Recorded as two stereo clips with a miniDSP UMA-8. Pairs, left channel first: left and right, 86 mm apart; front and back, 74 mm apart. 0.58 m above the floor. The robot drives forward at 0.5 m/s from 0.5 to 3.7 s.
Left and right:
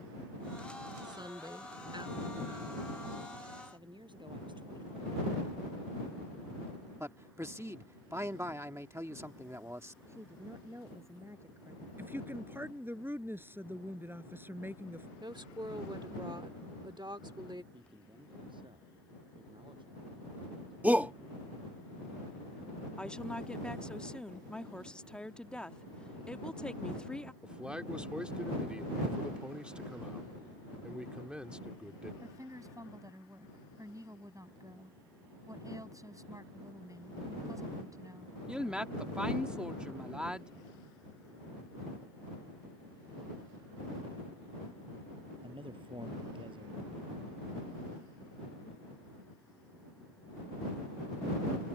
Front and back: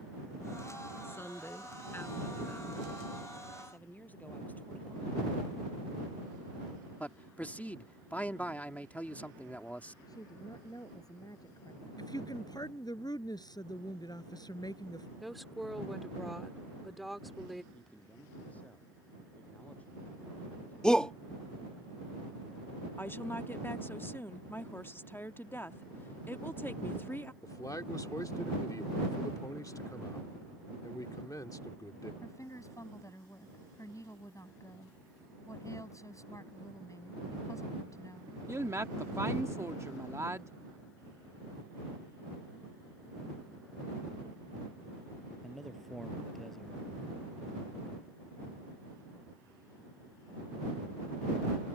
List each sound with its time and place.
1.0 s a woman speaking: 55° right; by 2.9 s 65° right
3.6 s a woman speaking: 65° right; by 5.3 s 70° right
7.0 s a man speaking: 55° right
10.1 s a woman speaking: 30° right
12.0 s a woman speaking: 25° right
15.2 s a woman speaking: 90° right
17.7 s a man speaking: 70° right
20.8 s a shout: 55° right
23.0 s a woman speaking: 25° left
27.4 s a man speaking: 15° right
32.2 s a woman speaking: 40° right
38.5 s a woman speaking: 165° right
45.4 s a man speaking: 90° right